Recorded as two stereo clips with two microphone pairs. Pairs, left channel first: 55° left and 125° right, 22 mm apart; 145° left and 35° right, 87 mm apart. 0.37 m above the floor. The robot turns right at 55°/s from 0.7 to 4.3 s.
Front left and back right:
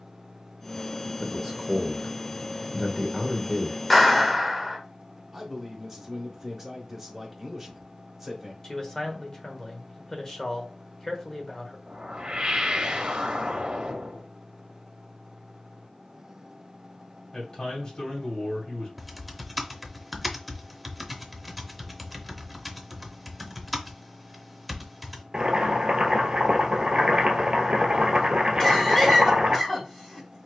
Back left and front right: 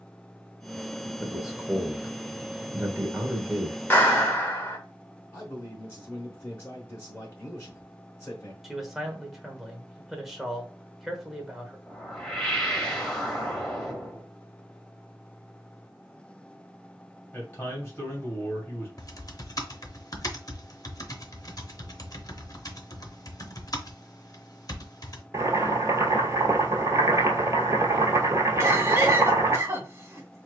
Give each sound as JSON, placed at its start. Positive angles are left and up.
{"t": 1.2, "sound": "a man speaking", "azimuth_deg": -120, "distance_m": 1.0}
{"t": 3.9, "sound": "a clap", "azimuth_deg": 125, "distance_m": 0.9}
{"t": 5.3, "sound": "a man speaking", "azimuth_deg": 150, "distance_m": 0.9}
{"t": 8.6, "sound": "a man speaking", "azimuth_deg": 45, "distance_m": 1.0}
{"t": 11.9, "sound": "a whoosh", "azimuth_deg": -135, "distance_m": 1.1}
{"t": 17.3, "sound": "a man speaking", "azimuth_deg": 90, "distance_m": 2.5}
{"t": 19.0, "sound": "typing on a keyboard", "azimuth_deg": 140, "distance_m": 0.6}
{"t": 25.3, "sound": "boiling", "azimuth_deg": -90, "distance_m": 1.1}
{"t": 28.6, "sound": "a cough", "azimuth_deg": 0, "distance_m": 1.9}